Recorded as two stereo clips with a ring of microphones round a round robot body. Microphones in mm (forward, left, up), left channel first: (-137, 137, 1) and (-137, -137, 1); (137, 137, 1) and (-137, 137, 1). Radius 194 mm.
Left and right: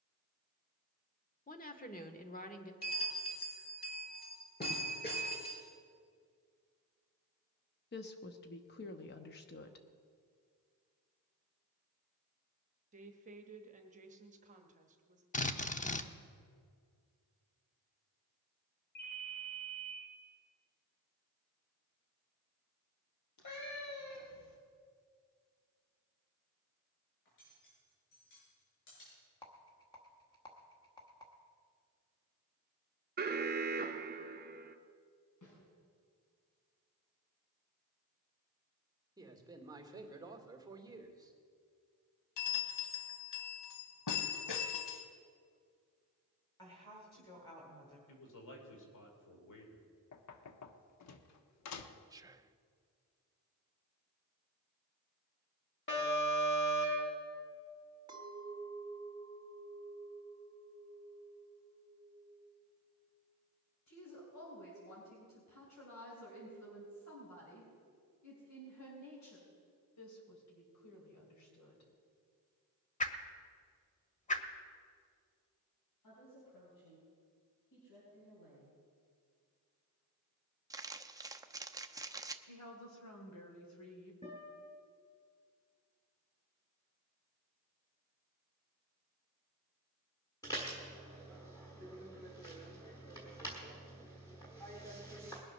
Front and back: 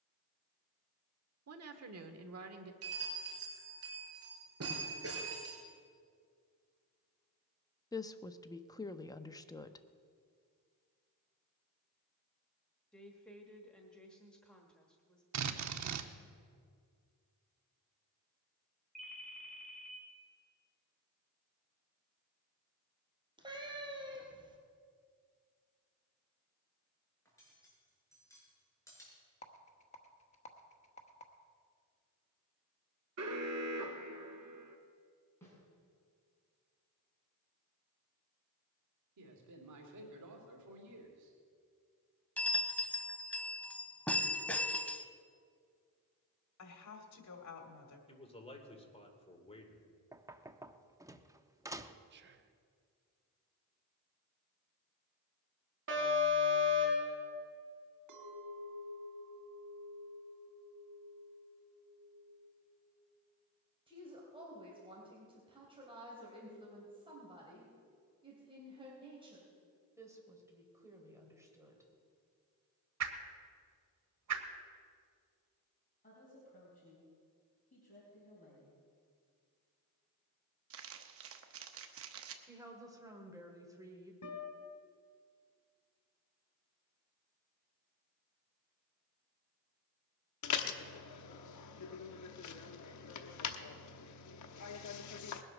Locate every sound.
1.5 s a woman speaking: 150° left, 1.6 m
2.8 s a bell: 145° left, 4 m
7.9 s a woman speaking: 70° left, 0.7 m
12.9 s a woman speaking: 85° right, 1.1 m
15.3 s a drill: 155° left, 0.9 m
18.9 s a ringtone: 90° left, 5 m
23.4 s a cat meowing: 105° left, 3 m
27.2 s cutlery clinking: 80° left, 6.5 m
29.4 s a rattle: 30° left, 1.2 m
33.2 s an alarm: 145° right, 0.9 m
35.4 s a snare drum: 80° left, 7 m
39.2 s a man speaking: 165° right, 2.5 m
42.4 s a bell: 85° left, 1.2 m
46.6 s a woman speaking: 10° left, 2 m
48.1 s a man speaking: 70° left, 2.5 m
50.1 s knocking: 100° left, 0.8 m
52.1 s whispering: 160° right, 0.7 m
55.9 s an alarm: 135° left, 4.5 m
58.1 s a clink: 165° right, 2.5 m
63.9 s a woman speaking: 110° left, 3.5 m
70.0 s a woman speaking: 100° left, 3.5 m
73.0 s a whoosh: 155° left, 1.4 m
76.0 s a woman speaking: 60° left, 4.5 m
80.7 s crumpling: 165° right, 0.8 m
82.5 s a woman speaking: 105° left, 3 m
84.2 s a guitar: 15° left, 2 m
90.4 s dishes clattering: 10° left, 0.9 m